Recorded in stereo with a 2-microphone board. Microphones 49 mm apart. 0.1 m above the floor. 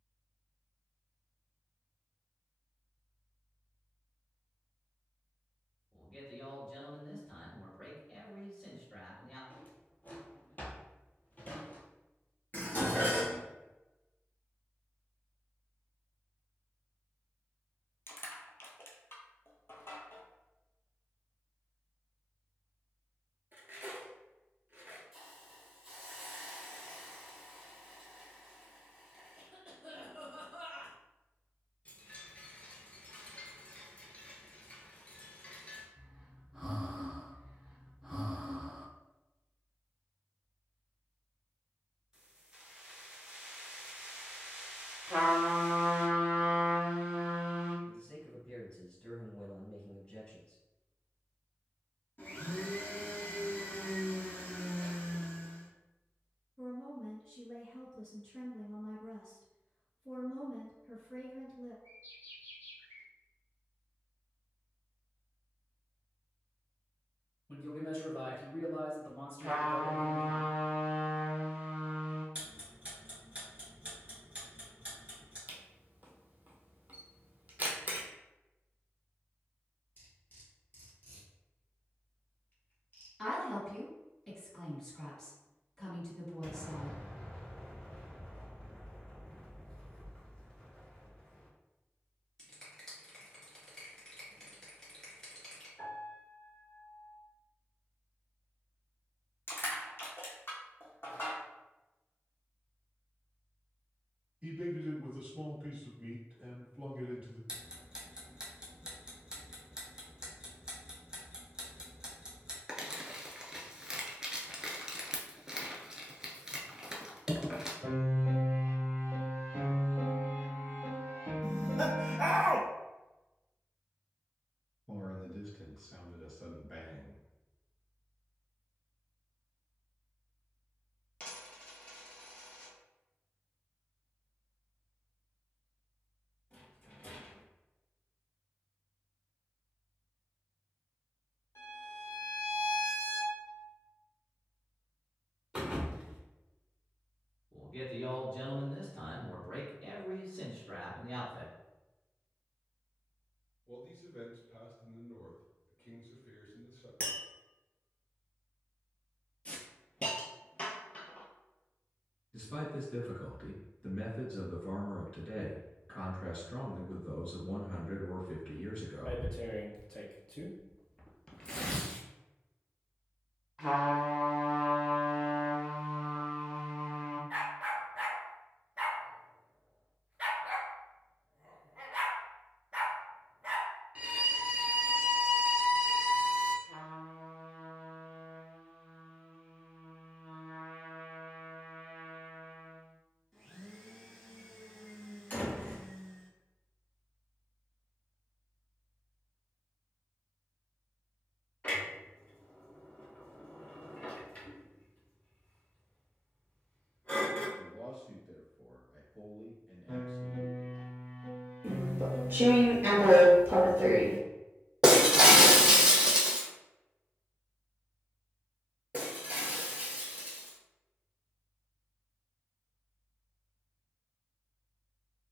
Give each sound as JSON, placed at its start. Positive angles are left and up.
{"t": 5.9, "sound": "a man speaking", "side_deg": 15, "distance_m": 1.8}
{"t": 9.5, "sound": "a drawer", "side_deg": 40, "distance_m": 0.9}
{"t": 12.5, "sound": "dishes clattering", "side_deg": 40, "distance_m": 1.1}
{"t": 18.1, "sound": "crushing", "side_deg": 60, "distance_m": 0.6}
{"t": 23.5, "sound": "cutlery clinking", "side_deg": -45, "distance_m": 0.9}
{"t": 25.1, "sound": "a hiss", "side_deg": -15, "distance_m": 1.1}
{"t": 29.4, "sound": "a cough", "side_deg": -15, "distance_m": 1.7}
{"t": 31.9, "sound": "a chime", "side_deg": 30, "distance_m": 0.6}
{"t": 36.0, "sound": "breathing", "side_deg": -10, "distance_m": 0.7}
{"t": 42.1, "sound": "keys jangling", "side_deg": -15, "distance_m": 1.0}
{"t": 45.1, "sound": "a trumpet", "side_deg": -25, "distance_m": 1.3}
{"t": 47.9, "sound": "a man speaking", "side_deg": 25, "distance_m": 1.7}
{"t": 52.2, "sound": "a blender", "side_deg": 45, "distance_m": 0.9}
{"t": 56.6, "sound": "a woman speaking", "side_deg": 5, "distance_m": 1.3}
{"t": 61.8, "sound": "a bird", "side_deg": 55, "distance_m": 0.9}
{"t": 67.5, "sound": "a man speaking", "side_deg": 50, "distance_m": 1.8}
{"t": 69.4, "sound": "a trumpet", "side_deg": -30, "distance_m": 1.0}
{"t": 72.3, "sound": "ticking", "side_deg": -25, "distance_m": 1.4}
{"t": 75.5, "sound": "a camera shutter", "side_deg": -35, "distance_m": 0.7}
{"t": 80.0, "sound": "cutlery clinking", "side_deg": 40, "distance_m": 1.2}
{"t": 83.2, "sound": "a woman speaking", "side_deg": 10, "distance_m": 1.8}
{"t": 86.4, "sound": "an explosion", "side_deg": 15, "distance_m": 1.9}
{"t": 92.4, "sound": "a finger snap", "side_deg": 15, "distance_m": 1.2}
{"t": 95.8, "sound": "a piano", "side_deg": 30, "distance_m": 1.8}
{"t": 99.5, "sound": "crushing", "side_deg": 50, "distance_m": 1.0}
{"t": 104.4, "sound": "a man speaking", "side_deg": -25, "distance_m": 1.7}
{"t": 107.5, "sound": "ticking", "side_deg": -15, "distance_m": 0.8}
{"t": 112.7, "sound": "crumpling", "side_deg": -15, "distance_m": 0.6}
{"t": 117.8, "sound": "a piano", "side_deg": -70, "distance_m": 1.0}
{"t": 121.4, "sound": "laughter", "side_deg": -5, "distance_m": 1.1}
{"t": 124.9, "sound": "a man speaking", "side_deg": 5, "distance_m": 1.1}
{"t": 131.2, "sound": "a dropped coin", "side_deg": 35, "distance_m": 0.9}
{"t": 136.5, "sound": "a rattle", "side_deg": 30, "distance_m": 1.8}
{"t": 141.6, "sound": "a violin", "side_deg": 60, "distance_m": 0.7}
{"t": 145.5, "sound": "a thud", "side_deg": -20, "distance_m": 1.2}
{"t": 147.5, "sound": "a man speaking", "side_deg": 35, "distance_m": 1.3}
{"t": 153.7, "sound": "a man speaking", "side_deg": 45, "distance_m": 1.8}
{"t": 157.0, "sound": "tapping", "side_deg": 30, "distance_m": 0.7}
{"t": 159.4, "sound": "a hiss", "side_deg": 30, "distance_m": 0.6}
{"t": 162.3, "sound": "a man speaking", "side_deg": 20, "distance_m": 1.2}
{"t": 169.1, "sound": "tearing paper", "side_deg": 20, "distance_m": 0.7}
{"t": 173.6, "sound": "a trumpet", "side_deg": -5, "distance_m": 1.5}
{"t": 177.3, "sound": "a dog barking", "side_deg": -25, "distance_m": 0.7}
{"t": 183.9, "sound": "a violin", "side_deg": -30, "distance_m": 0.7}
{"t": 186.7, "sound": "a trumpet", "side_deg": 20, "distance_m": 0.7}
{"t": 193.3, "sound": "a blender", "side_deg": 5, "distance_m": 0.8}
{"t": 195.3, "sound": "a door slam", "side_deg": 45, "distance_m": 1.7}
{"t": 201.6, "sound": "a clunk", "side_deg": 35, "distance_m": 1.3}
{"t": 207.6, "sound": "a man speaking", "side_deg": -5, "distance_m": 1.1}
{"t": 209.9, "sound": "a piano", "side_deg": 25, "distance_m": 1.5}
{"t": 211.6, "sound": "chewing", "side_deg": -50, "distance_m": 0.7}
{"t": 214.8, "sound": "breaking glass", "side_deg": -15, "distance_m": 0.6}
{"t": 218.9, "sound": "breaking glass", "side_deg": -35, "distance_m": 0.7}